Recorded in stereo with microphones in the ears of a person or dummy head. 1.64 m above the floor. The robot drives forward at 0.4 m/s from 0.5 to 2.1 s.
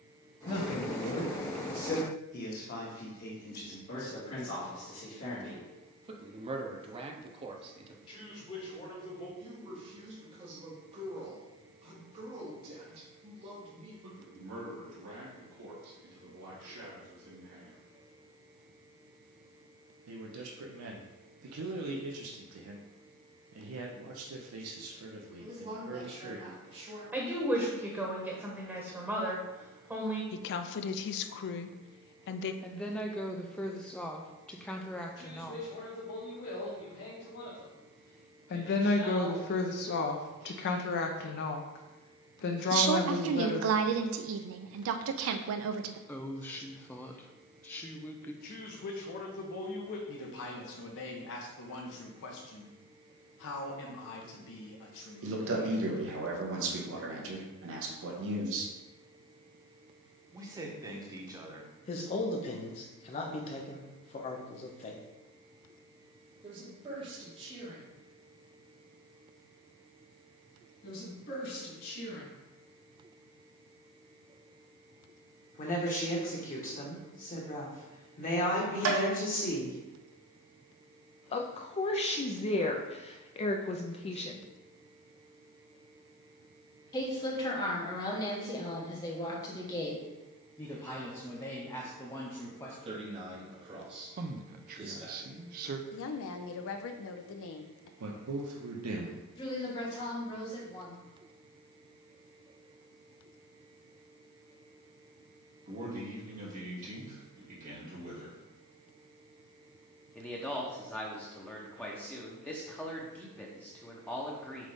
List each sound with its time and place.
0.5 s a man speaking: 55° left (ahead or behind), 1.1 m; by 2.1 s 35° left (ahead or behind), 1.6 m
2.3 s a man speaking: 50° left (ahead or behind), 1.5 m
3.9 s a man speaking: 85° left, 3 m
6.1 s a man speaking: 30° right (ahead or behind), 0.9 m
8.1 s a man speaking: 30° left (ahead or behind), 2.5 m
9.4 s a woman speaking: 30° right (ahead or behind), 3 m
14.0 s a man speaking: 80° right, 2 m
20.1 s a man speaking: 80° right, 0.7 m
25.4 s a woman speaking: 25° right (ahead or behind), 3 m
27.1 s a woman speaking: 5° right (ahead or behind), 1.1 m
30.3 s a woman speaking: 60° left (ahead or behind), 0.5 m
32.6 s a woman speaking: 10° left (ahead or behind), 0.5 m
35.2 s a man speaking: 65° left (ahead or behind), 2 m
38.5 s a woman speaking: 60° left (ahead or behind), 0.8 m
42.7 s a woman speaking: 65° right (ahead or behind), 0.5 m
46.1 s a woman speaking: 15° left (ahead or behind), 0.7 m
48.4 s a man speaking: 50° left (ahead or behind), 1.0 m
50.1 s a man speaking: 70° left (ahead or behind), 1.2 m
55.2 s a man speaking: 70° right (ahead or behind), 1.6 m
60.3 s a man speaking: 15° right (ahead or behind), 1.0 m
61.9 s a man speaking: 40° left (ahead or behind), 1.0 m
66.4 s a woman speaking: 25° right (ahead or behind), 1.7 m
70.8 s a woman speaking: 55° left (ahead or behind), 3 m
75.6 s a woman speaking: 45° left (ahead or behind), 1.5 m
78.8 s tapping: 75° right (ahead or behind), 1.2 m
81.3 s a woman speaking: 35° left (ahead or behind), 0.5 m
86.9 s a woman speaking: 25° left (ahead or behind), 1.6 m
90.6 s a man speaking: 20° left (ahead or behind), 1.0 m
92.8 s a man speaking: 25° right (ahead or behind), 1.8 m
94.2 s a man speaking: 45° right (ahead or behind), 0.7 m
95.9 s a woman speaking: 70° left (ahead or behind), 0.7 m
98.0 s a man speaking: 85° right, 0.8 m
99.4 s a woman speaking: 30° left (ahead or behind), 1.7 m
105.7 s a man speaking: 40° right (ahead or behind), 3 m
110.2 s a man speaking: 10° left (ahead or behind), 0.9 m